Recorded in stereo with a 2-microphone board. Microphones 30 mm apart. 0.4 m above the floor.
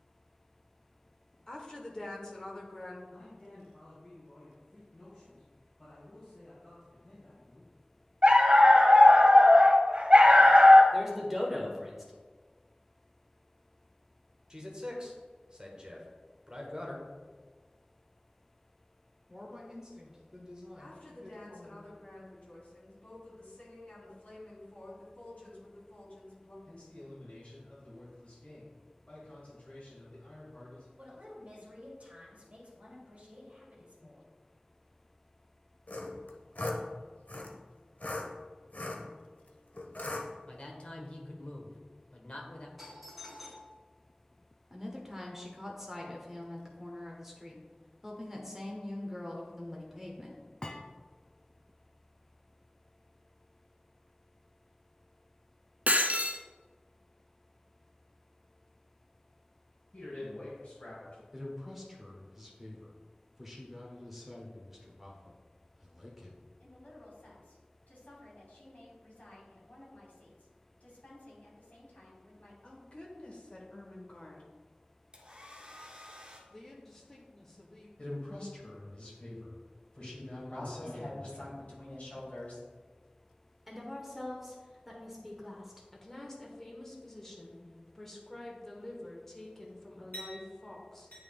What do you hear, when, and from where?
1.5 s a woman speaking: 25° left (ahead or behind), 1.0 m
3.1 s a man speaking: 25° left (ahead or behind), 2 m
8.2 s a dog barking: 40° right (ahead or behind), 0.8 m
10.9 s a man speaking: 10° right (ahead or behind), 1.5 m
14.5 s a man speaking: 30° right (ahead or behind), 1.2 m
19.3 s a woman speaking: 25° right (ahead or behind), 1.0 m
20.8 s a woman speaking: 50° left (ahead or behind), 2.5 m
26.6 s a man speaking: 35° left (ahead or behind), 2 m
31.0 s a woman speaking: 50° right (ahead or behind), 2 m
35.9 s sawing: 60° left (ahead or behind), 0.7 m
40.5 s a man speaking: 40° left (ahead or behind), 1.0 m
42.8 s a doorbell: centre (ahead or behind), 2.5 m
44.7 s a woman speaking: 10° right (ahead or behind), 0.8 m
50.6 s a thud: 25° left (ahead or behind), 0.5 m
55.9 s breaking glass: 65° right (ahead or behind), 0.5 m
59.9 s a man speaking: 45° left (ahead or behind), 2.0 m
61.3 s a man speaking: 10° right (ahead or behind), 1.3 m
66.6 s a woman speaking: 60° left (ahead or behind), 2.5 m
72.6 s a woman speaking: 40° left (ahead or behind), 1.2 m
75.1 s a hair dryer: 35° right (ahead or behind), 1.0 m
76.5 s a man speaking: 15° left (ahead or behind), 0.8 m
78.0 s a man speaking: 35° left (ahead or behind), 2.5 m
80.5 s a woman speaking: 50° left (ahead or behind), 2.5 m
83.7 s a woman speaking: 10° right (ahead or behind), 1.2 m
85.9 s a woman speaking: 15° left (ahead or behind), 1.1 m
90.1 s a clink: 60° left (ahead or behind), 2.5 m